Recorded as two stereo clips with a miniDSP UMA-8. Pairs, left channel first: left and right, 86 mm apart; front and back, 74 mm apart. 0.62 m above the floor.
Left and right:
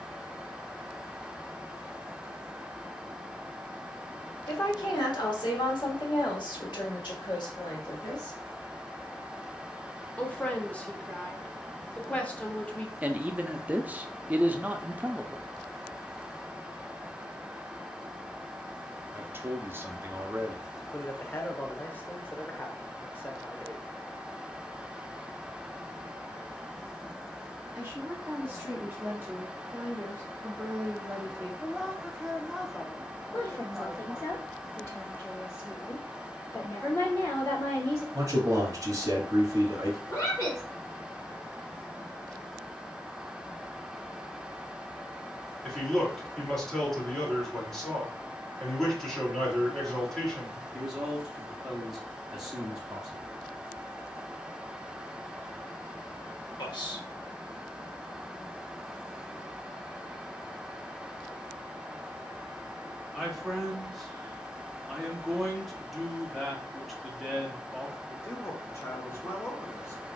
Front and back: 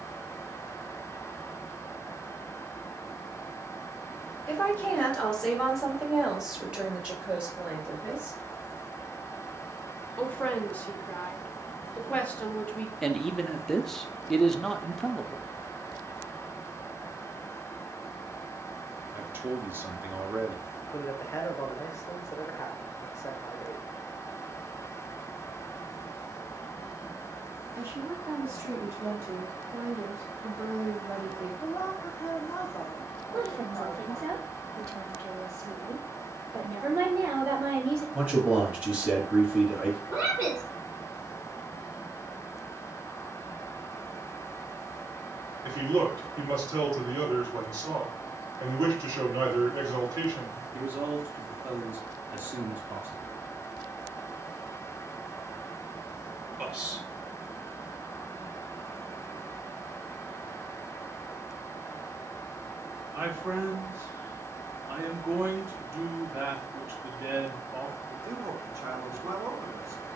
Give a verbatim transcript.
If I can't, I'll save on something else, returned the jocose philanthropist. Oh, friends, he cried, the quest on which we... And even at this, it is not infallible. I've told you something already. Put it at the head of all the nice things that ever happened, except Irene. As she walked down the street which led to it, Violet, a burly, ruddy-faced... Well, uh, nothing. Nothing, Margarita, returned Joel sweetly. But never mind now about my amusing... Much obliged, he said briefly to Ike. What happened? If he looked, he must tell to the others what he saw, and he wished to show neither exaltation. He resolved to propose as soon as possible. Us. My friends, I am going to do that which the dead often do. I hope the child is well over this.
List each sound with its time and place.
4.5 s a woman speaking: 60° left, 1.4 m; by 8.4 s 120° left, 2.5 m
10.2 s a woman speaking: 40° left, 0.8 m
13.0 s a man speaking: 70° right, 0.5 m
19.1 s a man speaking: 140° right, 0.6 m
20.8 s a man speaking: 30° left, 0.8 m
27.8 s a woman speaking: 145° right, 1.1 m
31.6 s a woman speaking: 5° right, 0.9 m
33.3 s a woman speaking: 140° left, 2.5 m
38.1 s a man speaking: 115° right, 1.5 m
40.1 s a woman speaking: 135° left, 3 m
45.6 s a man speaking: 175° left, 2 m
50.7 s a man speaking: 170° right, 1.0 m
56.6 s a man speaking: 110° left, 1.6 m
63.1 s a man speaking: straight behind, 1.2 m
68.1 s a man speaking: 145° left, 1.3 m